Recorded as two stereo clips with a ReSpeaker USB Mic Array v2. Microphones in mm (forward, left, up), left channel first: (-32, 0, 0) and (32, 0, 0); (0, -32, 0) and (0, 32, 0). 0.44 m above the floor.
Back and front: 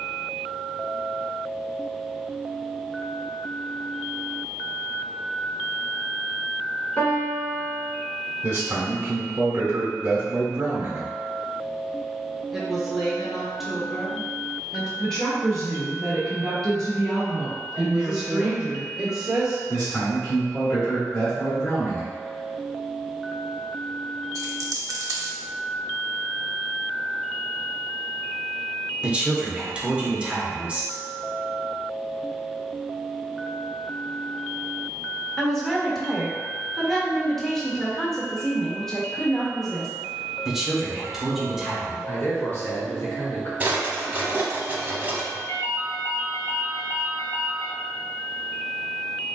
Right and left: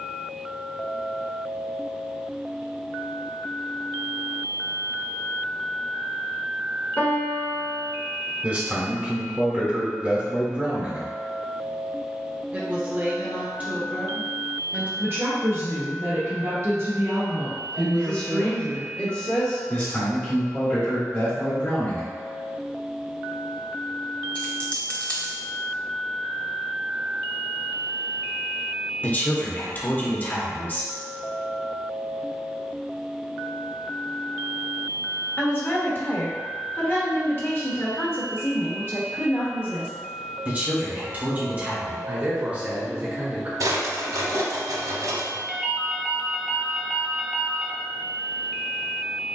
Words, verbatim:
This time King plotted her death by drowning him. It was late in October, and the trappers knew that it conducted to the Alamo and was a stranger. It says This time King plotted her death by drowning him. The children have told you the times. I was rather tired, but had an invitation to a concert this evening which I could not resist. The children have told you the time. I therefore said, with a kind of...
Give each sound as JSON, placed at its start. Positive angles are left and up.
{"t": 7.0, "sound": "a piano", "azimuth_deg": -135, "distance_m": 1.1}
{"t": 8.4, "sound": "a man speaking", "azimuth_deg": 40, "distance_m": 1.0}
{"t": 12.5, "sound": "a woman speaking", "azimuth_deg": 80, "distance_m": 0.9}
{"t": 15.0, "sound": "a woman speaking", "azimuth_deg": 100, "distance_m": 1.5}
{"t": 17.8, "sound": "a woman speaking", "azimuth_deg": -55, "distance_m": 1.3}
{"t": 19.7, "sound": "a man speaking", "azimuth_deg": -140, "distance_m": 1.6}
{"t": 24.4, "sound": "a dropped coin", "azimuth_deg": -25, "distance_m": 0.8}
{"t": 29.0, "sound": "a woman speaking", "azimuth_deg": -55, "distance_m": 0.8}
{"t": 35.4, "sound": "a woman speaking", "azimuth_deg": -100, "distance_m": 1.0}
{"t": 40.5, "sound": "a woman speaking", "azimuth_deg": 75, "distance_m": 0.9}
{"t": 42.1, "sound": "a man speaking", "azimuth_deg": 145, "distance_m": 1.4}
{"t": 43.6, "sound": "a drawer", "azimuth_deg": 60, "distance_m": 0.8}
{"t": 45.5, "sound": "a ringtone", "azimuth_deg": 165, "distance_m": 0.6}